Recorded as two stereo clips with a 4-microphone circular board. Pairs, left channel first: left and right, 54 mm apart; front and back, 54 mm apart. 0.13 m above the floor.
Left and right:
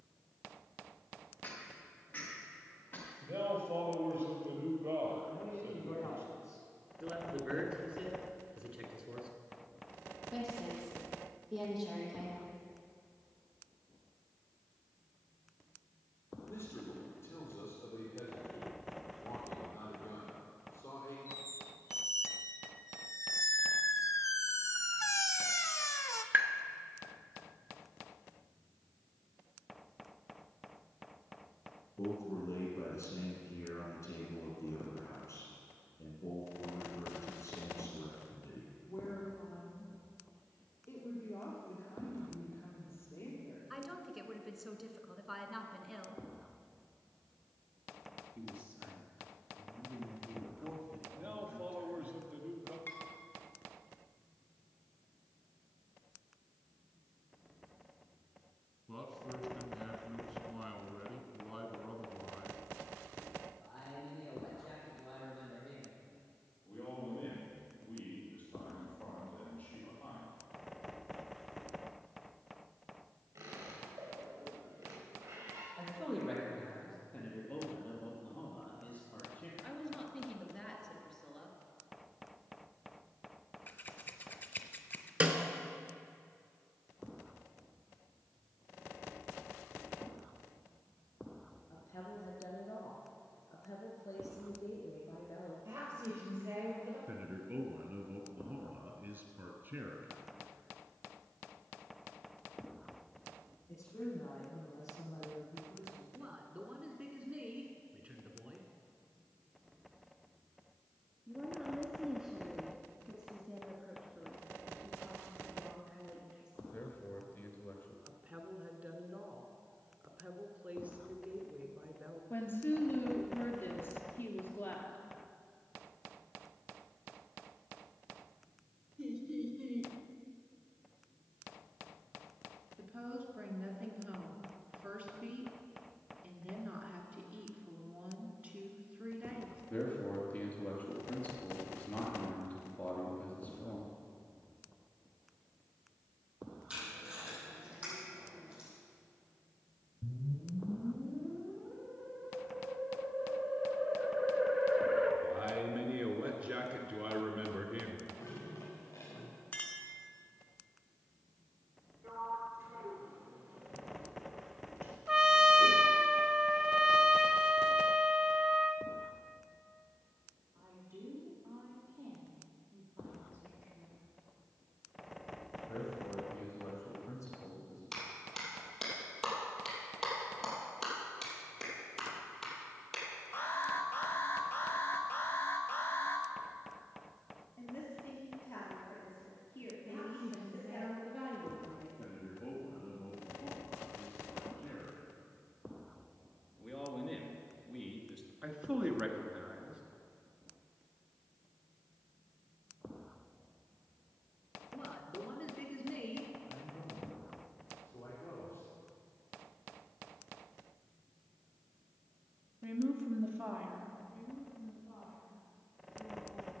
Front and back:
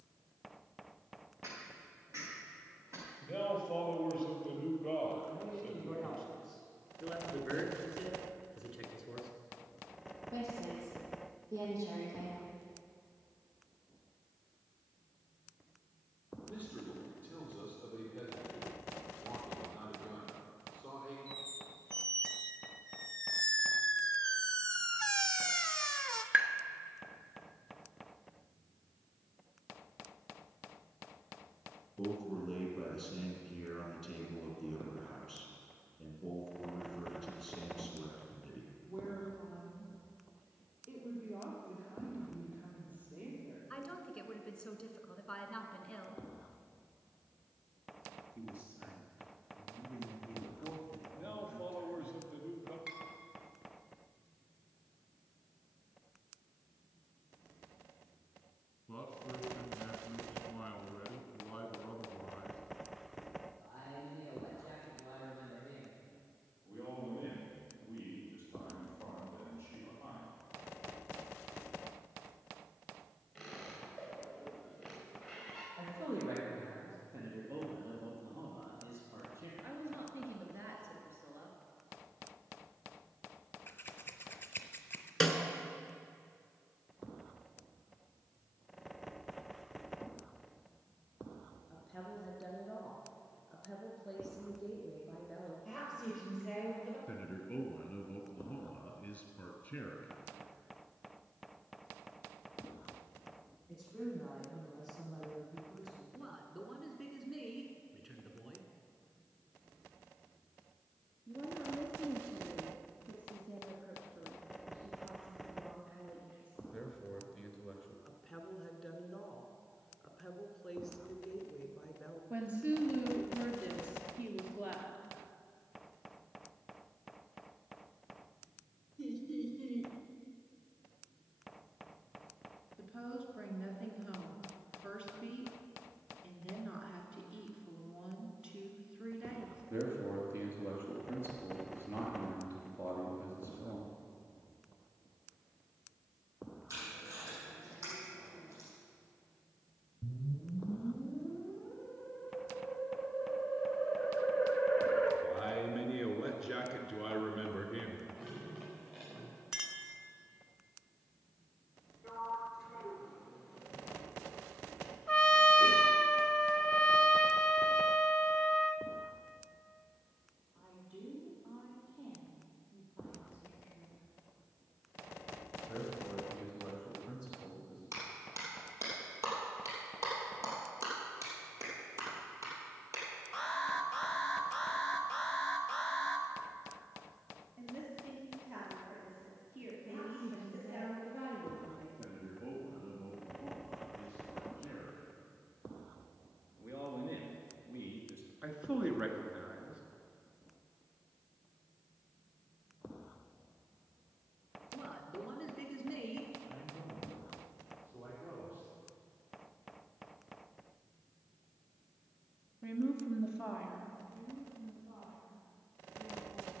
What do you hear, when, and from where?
1.4 s footsteps: 150° left, 5.5 m; by 3.0 s 145° left, 7.5 m
3.2 s a man speaking: 90° right, 3 m
5.2 s a man speaking: 95° left, 4.5 m
7.0 s a man speaking: 115° right, 1.8 m
10.3 s a woman speaking: 170° right, 4 m
16.5 s a man speaking: 120° left, 4.5 m
21.3 s a squeak: 75° left, 0.7 m
26.3 s tapping: 120° right, 0.9 m
32.0 s a man speaking: 95° left, 4 m
38.8 s a woman speaking: 125° left, 3.5 m
43.7 s a woman speaking: 10° right, 1.1 m
48.4 s a man speaking: 135° right, 2 m
51.1 s a man speaking: 130° right, 1.6 m
52.9 s dishes clattering: 110° left, 1.5 m
58.9 s a man speaking: straight ahead, 1.5 m
63.6 s a man speaking: straight behind, 5 m
66.7 s a man speaking: 150° left, 4 m
73.3 s a squeak: 95° right, 5 m
75.8 s a man speaking: 175° right, 4.5 m
77.1 s a man speaking: 150° left, 3 m
79.6 s a woman speaking: 170° left, 2 m
83.7 s scissors: 45° left, 0.7 m
85.2 s a snare drum: 75° right, 1.2 m
91.7 s a woman speaking: 90° left, 4 m
95.7 s a woman speaking: 95° right, 3 m
97.1 s a man speaking: 60° right, 1.8 m
103.7 s a woman speaking: 95° left, 4.5 m
106.1 s a man speaking: 95° right, 1.2 m
111.3 s a woman speaking: 150° right, 1.7 m
116.7 s a man speaking: 95° left, 1.8 m
118.0 s a woman speaking: 75° right, 1.2 m
122.3 s a woman speaking: 125° left, 1.8 m
129.0 s laughter: 75° right, 1.4 m
132.8 s a woman speaking: 120° right, 2.0 m
139.7 s a man speaking: 145° left, 2.5 m
146.7 s tape being pulled: 155° right, 6 m
150.0 s a whoosh: 55° right, 1.7 m
155.2 s a man speaking: 105° right, 1.8 m
158.2 s dripping: 110° left, 5 m
159.5 s a clink: 115° left, 1.0 m
162.0 s a sliding door: 100° right, 2 m
165.1 s a trumpet: 45° right, 0.6 m
170.6 s a woman speaking: 120° right, 5 m
175.7 s a man speaking: 105° left, 5.5 m
177.9 s a clap: 175° left, 3.5 m
183.3 s an alarm: 80° left, 1.3 m
187.6 s a woman speaking: 130° left, 3 m
189.8 s a woman speaking: 150° right, 2.5 m
192.0 s a man speaking: 145° left, 3 m
196.6 s a man speaking: straight behind, 2.0 m
198.4 s a man speaking: 135° right, 1.4 m
204.7 s a man speaking: 120° left, 1.7 m
206.4 s a man speaking: 125° left, 4.5 m
212.6 s a woman speaking: 120° right, 1.6 m
214.1 s a woman speaking: 145° left, 3.5 m